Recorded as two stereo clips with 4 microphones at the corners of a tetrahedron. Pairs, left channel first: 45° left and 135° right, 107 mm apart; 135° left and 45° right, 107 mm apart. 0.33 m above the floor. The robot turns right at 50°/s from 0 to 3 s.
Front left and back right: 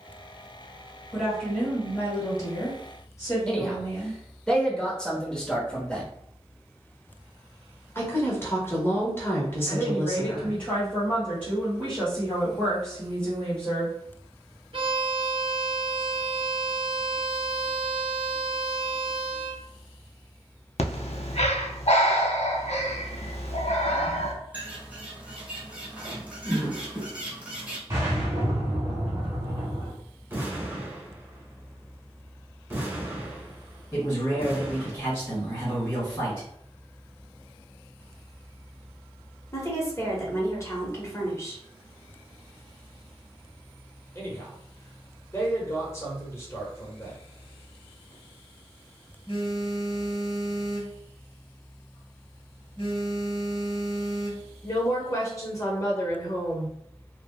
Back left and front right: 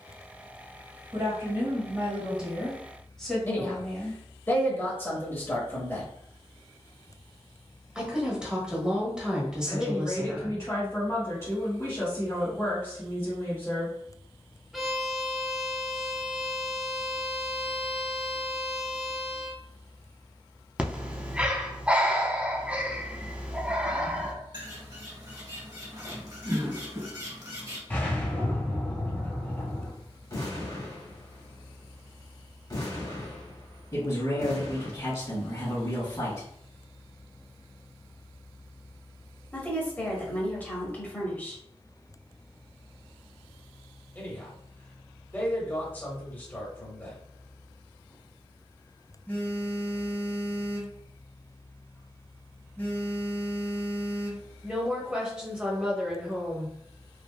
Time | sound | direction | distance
1.1 | a woman speaking | 40° right | 1.4 m
3.5 | a man speaking | 115° left | 0.8 m
8.0 | a woman speaking | 20° left | 0.9 m
9.7 | a woman speaking | 115° left | 1.7 m
14.7 | a violin | 135° right | 0.6 m
20.8 | breathing | 30° left | 0.5 m
24.5 | a bird | 65° right | 1.3 m
27.9 | a whoosh | 170° right | 1.4 m
30.3 | an explosion | 160° left | 1.0 m
33.9 | a man speaking | 100° left | 2.0 m
39.5 | a woman speaking | 75° left | 1.0 m
44.1 | a man speaking | 80° left | 1.1 m
48.1 | a phone buzzing | 70° left | 1.1 m
54.6 | a woman speaking | 25° left | 0.9 m